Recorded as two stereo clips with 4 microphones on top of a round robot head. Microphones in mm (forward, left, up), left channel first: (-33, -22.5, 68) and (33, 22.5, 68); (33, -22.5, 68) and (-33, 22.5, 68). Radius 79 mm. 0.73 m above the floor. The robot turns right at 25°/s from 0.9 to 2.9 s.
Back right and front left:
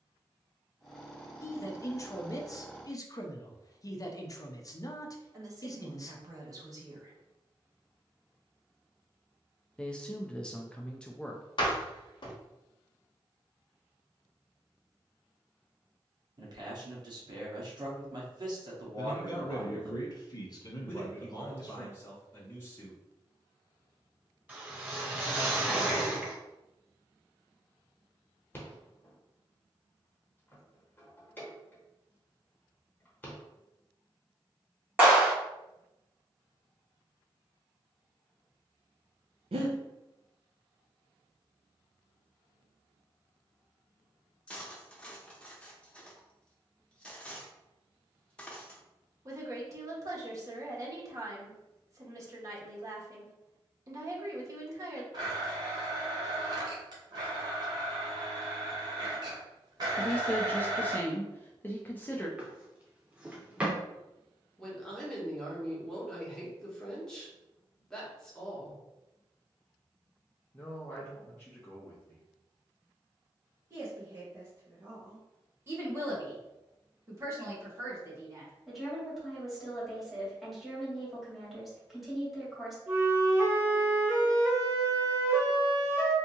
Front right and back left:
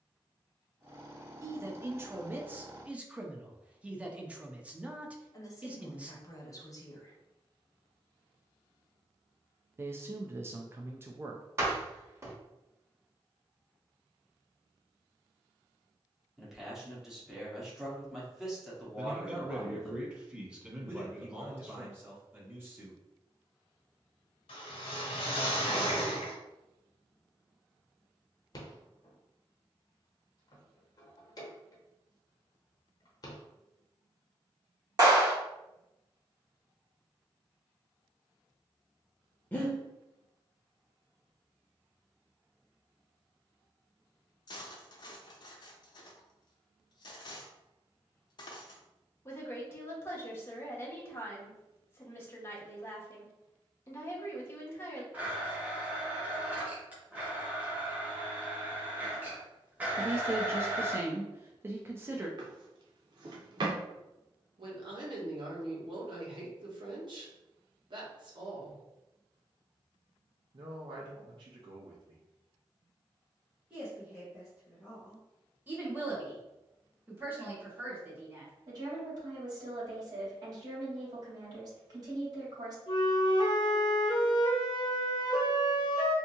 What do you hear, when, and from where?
1.4 s a man speaking: 175° left, 0.6 m; by 6.2 s 145° right, 0.6 m
5.3 s a woman speaking: 5° left, 1.2 m
9.8 s a man speaking: 145° left, 0.5 m
11.6 s a door slam: 160° right, 1.0 m
16.4 s a man speaking: 60° left, 1.4 m
19.0 s a man speaking: 145° right, 1.3 m
20.9 s a man speaking: 175° right, 1.2 m
24.5 s a whoosh: 40° right, 1.2 m
28.5 s a rattle: 80° right, 0.7 m
35.0 s a clap: 105° left, 1.9 m
39.5 s breathing: 35° left, 0.6 m
44.5 s cutlery clinking: 70° right, 0.6 m
49.2 s a woman speaking: 15° left, 1.2 m
55.1 s a blender: 75° left, 0.9 m
60.0 s a woman speaking: 170° left, 0.6 m
62.4 s a drawer: 110° left, 0.5 m
64.6 s a woman speaking: 130° left, 1.4 m
70.5 s a man speaking: 145° left, 0.9 m
73.7 s a woman speaking: 70° left, 1.4 m
75.7 s a woman speaking: 80° left, 1.5 m
78.7 s a woman speaking: 120° left, 1.9 m
82.9 s a flute: 30° right, 1.1 m